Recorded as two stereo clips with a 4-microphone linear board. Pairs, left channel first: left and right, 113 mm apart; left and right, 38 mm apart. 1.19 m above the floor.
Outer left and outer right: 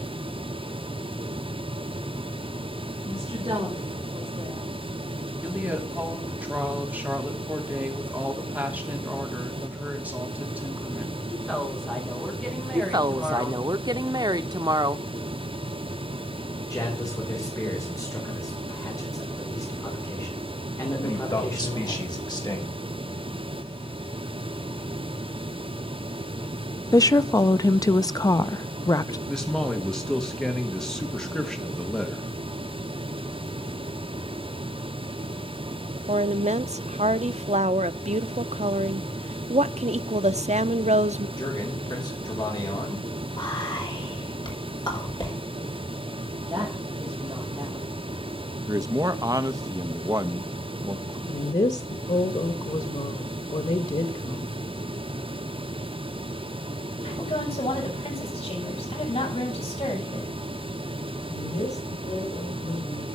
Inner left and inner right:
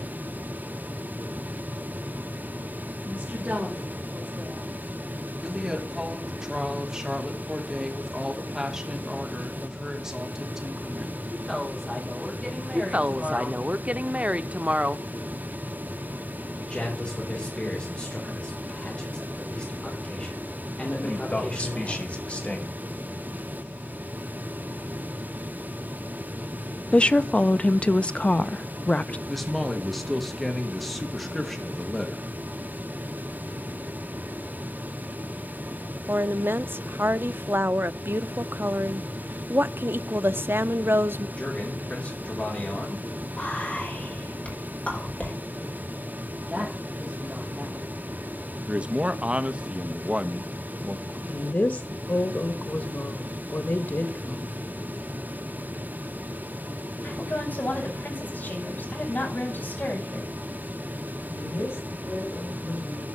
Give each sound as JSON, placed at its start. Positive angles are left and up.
{"t": 3.1, "sound": "a woman speaking", "side_deg": -40, "distance_m": 4.0}
{"t": 5.4, "sound": "a woman speaking", "side_deg": -15, "distance_m": 3.0}
{"t": 11.3, "sound": "a woman speaking", "side_deg": 5, "distance_m": 4.5}
{"t": 12.7, "sound": "a woman speaking", "side_deg": -35, "distance_m": 0.5}
{"t": 16.6, "sound": "a man speaking", "side_deg": 30, "distance_m": 4.0}
{"t": 21.0, "sound": "a man speaking", "side_deg": 35, "distance_m": 4.5}
{"t": 26.9, "sound": "a woman speaking", "side_deg": 30, "distance_m": 0.6}
{"t": 29.3, "sound": "a man speaking", "side_deg": 5, "distance_m": 1.4}
{"t": 36.1, "sound": "a woman speaking", "side_deg": -75, "distance_m": 0.6}
{"t": 41.4, "sound": "a man speaking", "side_deg": 40, "distance_m": 5.5}
{"t": 43.4, "sound": "whispering", "side_deg": 45, "distance_m": 5.5}
{"t": 46.4, "sound": "a woman speaking", "side_deg": -25, "distance_m": 4.0}
{"t": 48.7, "sound": "a man speaking", "side_deg": -30, "distance_m": 0.9}
{"t": 51.3, "sound": "a woman speaking", "side_deg": 70, "distance_m": 1.3}
{"t": 57.0, "sound": "a woman speaking", "side_deg": 60, "distance_m": 8.0}
{"t": 61.3, "sound": "a woman speaking", "side_deg": 80, "distance_m": 5.0}